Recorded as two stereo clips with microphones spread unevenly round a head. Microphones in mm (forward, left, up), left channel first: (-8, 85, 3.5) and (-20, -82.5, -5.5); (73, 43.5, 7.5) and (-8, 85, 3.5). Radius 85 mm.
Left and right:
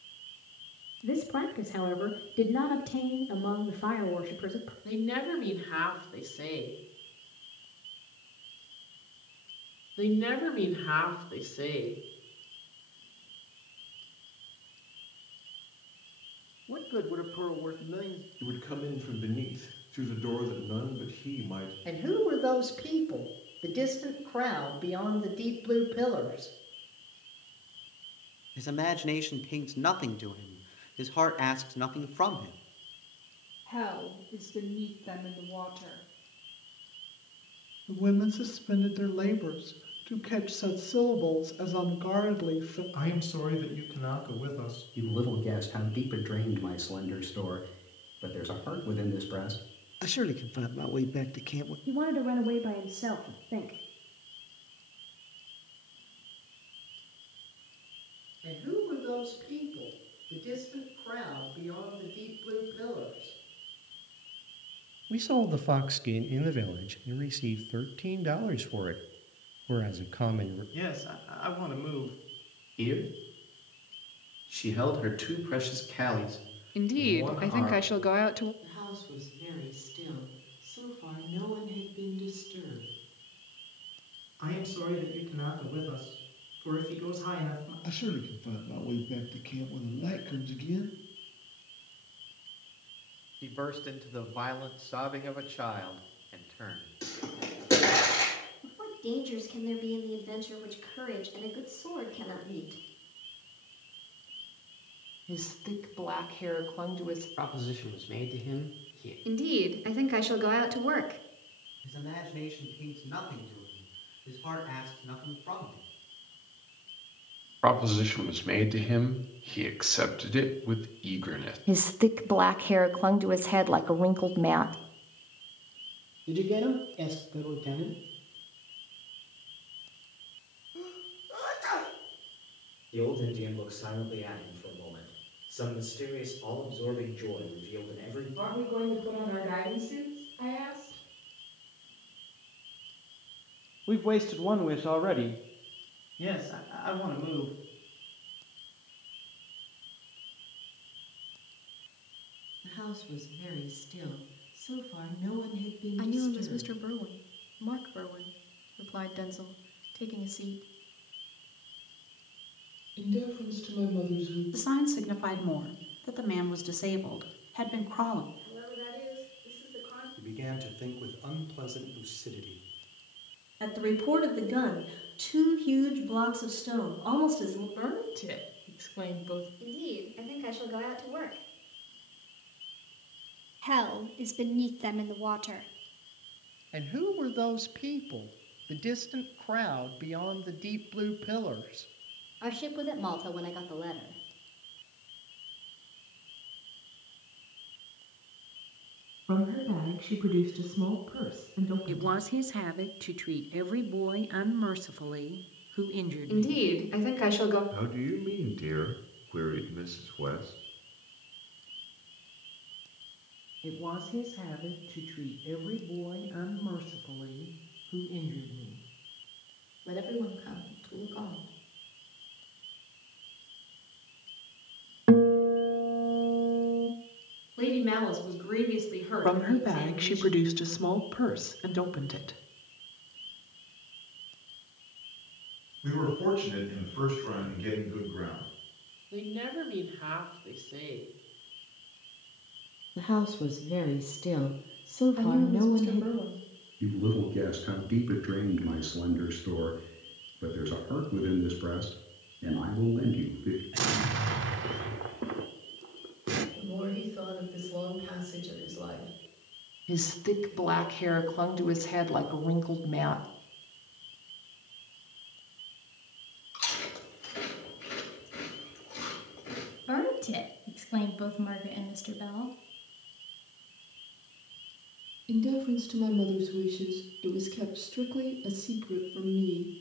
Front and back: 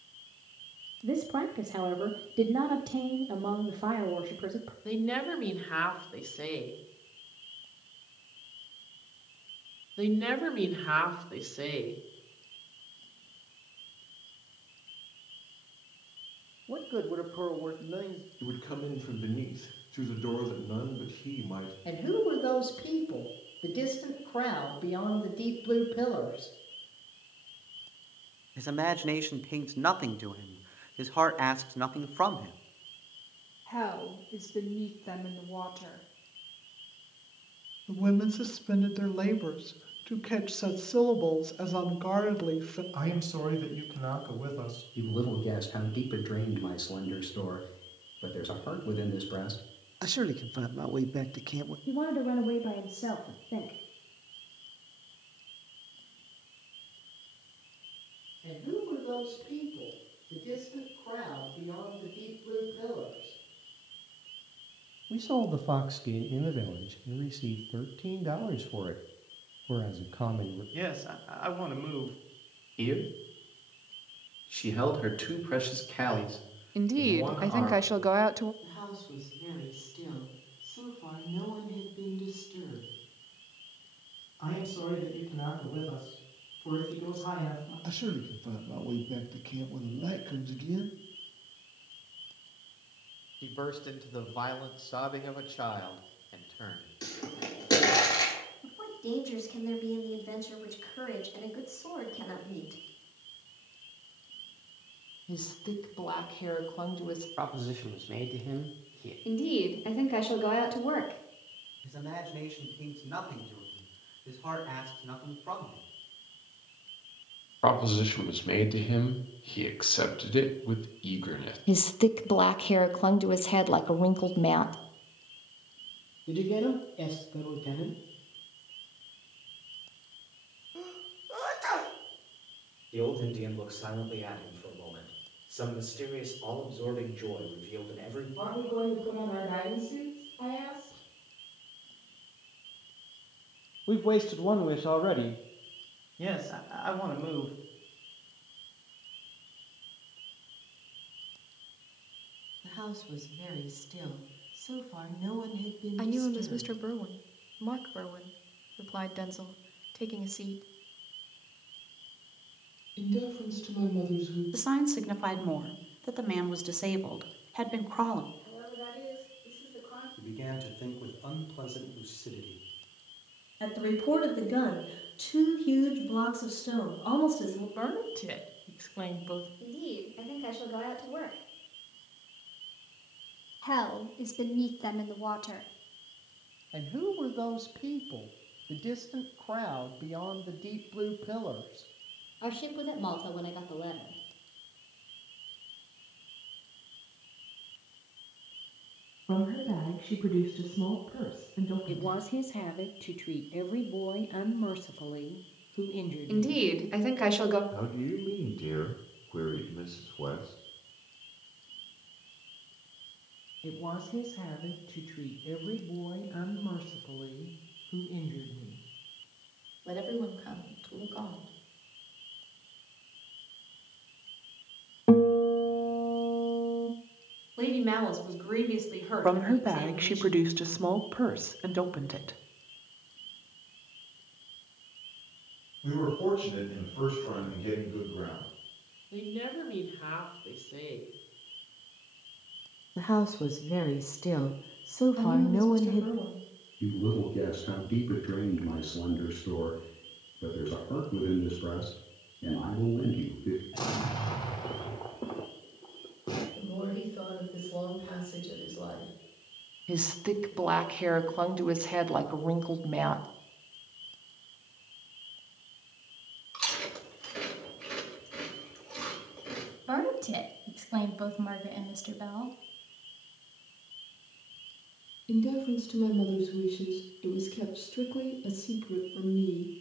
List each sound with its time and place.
1.0 s a woman speaking: 110° left, 0.8 m
4.8 s a woman speaking: 50° left, 1.6 m
10.0 s a woman speaking: 65° left, 2 m
16.7 s a man speaking: 95° left, 0.8 m
18.4 s a man speaking: 10° left, 3 m
21.9 s a woman speaking: 5° right, 1.8 m
28.6 s a man speaking: 95° left, 0.6 m
33.7 s a woman speaking: 25° left, 1.0 m
37.9 s a woman speaking: 55° left, 1.5 m
42.9 s a man speaking: 105° left, 2 m
45.0 s a man speaking: 10° left, 1.9 m
50.0 s a man speaking: 120° left, 0.5 m
51.9 s a woman speaking: 45° right, 0.8 m
58.4 s a woman speaking: 65° right, 7 m
65.1 s a man speaking: 140° right, 0.5 m
70.7 s a man speaking: 80° left, 1.8 m
72.8 s a man speaking: 50° left, 3 m
76.8 s a woman speaking: 100° left, 0.5 m
78.6 s a woman speaking: 40° right, 4 m
84.4 s a man speaking: 65° right, 5.5 m
87.8 s a man speaking: 120° left, 2.5 m
93.4 s a man speaking: 5° left, 1.3 m
97.0 s a pop: 10° left, 4.5 m
98.6 s a woman speaking: 30° left, 4 m
105.3 s a woman speaking: straight ahead, 1.5 m
107.4 s a man speaking: 95° left, 1.0 m
109.2 s a woman speaking: 65° right, 1.0 m
111.8 s a man speaking: 85° left, 5 m
117.6 s a man speaking: 5° right, 1.1 m
121.7 s a woman speaking: 15° right, 0.5 m
126.3 s a man speaking: 30° right, 1.2 m
130.8 s a sneeze: 60° left, 1.3 m
132.9 s a man speaking: 70° left, 6.5 m
138.4 s a woman speaking: 50° right, 8 m
143.9 s a man speaking: 5° left, 0.6 m
146.2 s a man speaking: 60° left, 1.8 m
152.6 s a woman speaking: 105° left, 3 m
156.0 s a woman speaking: 60° left, 1.3 m
163.0 s a woman speaking: 25° left, 7 m
164.5 s a woman speaking: 70° left, 1.5 m
168.3 s a woman speaking: 40° right, 8 m
170.2 s a man speaking: 45° right, 1.7 m
173.6 s a woman speaking: 30° right, 2.5 m
177.8 s a woman speaking: 50° left, 1.9 m
179.6 s a woman speaking: 40° right, 2.5 m
183.6 s a woman speaking: 55° right, 0.6 m
186.7 s a woman speaking: 135° right, 0.6 m
192.4 s a woman speaking: 10° right, 1.3 m
199.3 s a woman speaking: 85° right, 1.7 m
201.9 s a woman speaking: 70° right, 0.5 m
206.3 s a woman speaking: 70° left, 2 m
207.7 s a man speaking: 80° right, 0.8 m
213.6 s a woman speaking: 15° left, 1.2 m
219.8 s a woman speaking: 55° left, 5.5 m
225.1 s a guitar: 75° right, 0.8 m
227.6 s a woman speaking: 95° left, 5 m
229.2 s a woman speaking: 85° left, 1.0 m
235.8 s a man speaking: 60° right, 7.5 m
239.1 s a woman speaking: 30° right, 1.6 m
243.0 s a woman speaking: 30° left, 0.7 m
245.2 s a woman speaking: 5° left, 3.5 m
246.8 s a man speaking: 75° right, 3.5 m
253.7 s an explosion: 85° right, 0.5 m
256.6 s a woman speaking: 5° right, 7.5 m
259.9 s a woman speaking: 75° left, 1.2 m
266.5 s chewing: 55° left, 5.5 m
269.9 s a woman speaking: 105° left, 2.5 m
275.3 s a woman speaking: 30° right, 1.4 m